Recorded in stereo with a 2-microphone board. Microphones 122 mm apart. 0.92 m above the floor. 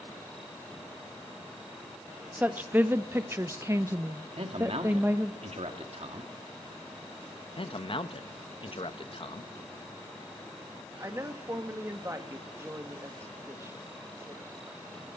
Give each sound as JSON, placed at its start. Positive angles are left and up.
{"t": 2.4, "sound": "a woman speaking", "side_deg": -10, "distance_m": 1.2}
{"t": 4.4, "sound": "a man speaking", "side_deg": -55, "distance_m": 1.8}
{"t": 7.6, "sound": "a man speaking", "side_deg": 50, "distance_m": 1.1}
{"t": 11.0, "sound": "a woman speaking", "side_deg": -25, "distance_m": 1.7}